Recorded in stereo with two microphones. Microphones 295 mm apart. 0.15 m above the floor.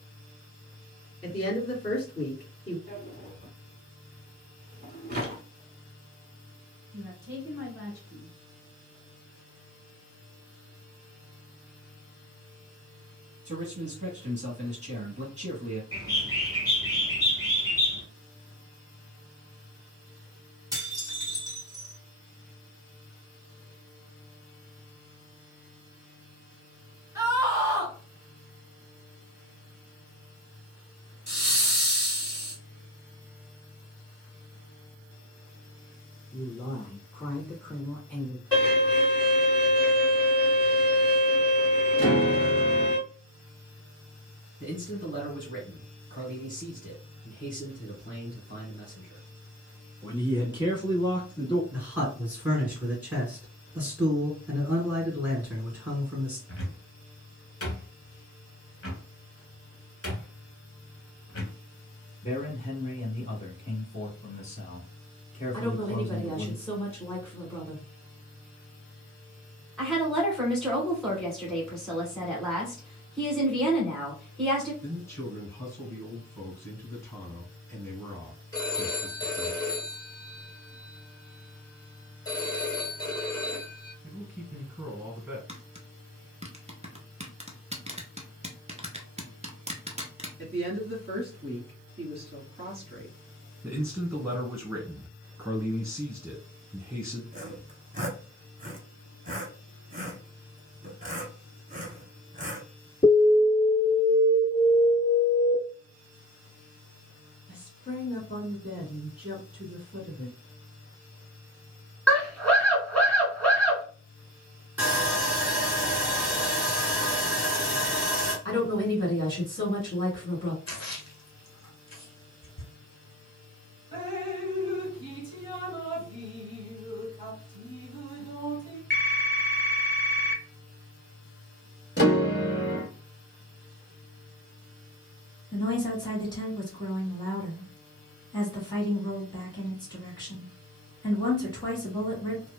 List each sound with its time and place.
1.2 s a woman speaking: 20° left (ahead or behind), 1.9 m
2.9 s a drawer: 30° right (ahead or behind), 1.1 m
6.9 s a woman speaking: 10° right (ahead or behind), 1.0 m
13.4 s a man speaking: 25° right (ahead or behind), 1.1 m
15.9 s a bird: 10° left (ahead or behind), 1.4 m
20.7 s dishes clattering: 15° right (ahead or behind), 1.1 m
27.1 s a scream: 10° right (ahead or behind), 1.4 m
31.3 s a hiss: 25° right (ahead or behind), 1.2 m
36.3 s a man speaking: 5° left (ahead or behind), 1.6 m
38.5 s a violin: 15° left (ahead or behind), 1.8 m
42.0 s a piano: 20° left (ahead or behind), 1.7 m
44.6 s a man speaking: 25° left (ahead or behind), 1.8 m
50.0 s a man speaking: 15° left (ahead or behind), 1.2 m
51.7 s a man speaking: 5° right (ahead or behind), 2.0 m
56.5 s a cupboard door: 50° left (ahead or behind), 1.1 m
62.2 s a man speaking: 25° left (ahead or behind), 1.1 m
65.5 s a woman speaking: 5° left (ahead or behind), 1.1 m
69.8 s a woman speaking: centre (ahead or behind), 1.0 m
74.8 s a man speaking: 10° left (ahead or behind), 1.6 m
78.5 s a phone ringing: 10° left (ahead or behind), 1.4 m
84.0 s a man speaking: 5° right (ahead or behind), 1.6 m
85.5 s tapping: 20° right (ahead or behind), 0.5 m
90.4 s a woman speaking: 20° right (ahead or behind), 1.5 m
93.6 s a man speaking: 5° right (ahead or behind), 1.5 m
97.3 s sawing: 25° right (ahead or behind), 0.8 m
103.0 s an alarm: 30° left (ahead or behind), 1.3 m
107.5 s a woman speaking: 20° left (ahead or behind), 1.6 m
112.1 s a scream: 5° left (ahead or behind), 1.4 m
114.8 s sawing: 5° right (ahead or behind), 1.8 m
118.5 s a woman speaking: 15° left (ahead or behind), 2.0 m
120.7 s a splash: 65° left (ahead or behind), 1.1 m
123.9 s dripping: 15° right (ahead or behind), 1.6 m
128.9 s a phone ringing: 35° left (ahead or behind), 0.9 m
132.0 s a piano: 35° left (ahead or behind), 1.1 m
135.5 s a woman speaking: 15° left (ahead or behind), 1.5 m